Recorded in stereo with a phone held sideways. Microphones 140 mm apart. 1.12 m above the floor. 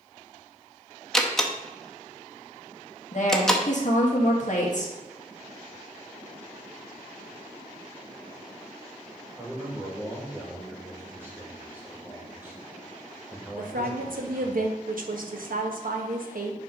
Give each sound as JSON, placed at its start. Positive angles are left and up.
{"t": 1.1, "sound": "a door slam", "side_deg": 5, "distance_m": 0.8}
{"t": 3.1, "sound": "a woman speaking", "side_deg": 60, "distance_m": 1.7}
{"t": 9.4, "sound": "a man speaking", "side_deg": -15, "distance_m": 2.0}
{"t": 13.5, "sound": "a woman speaking", "side_deg": -80, "distance_m": 1.1}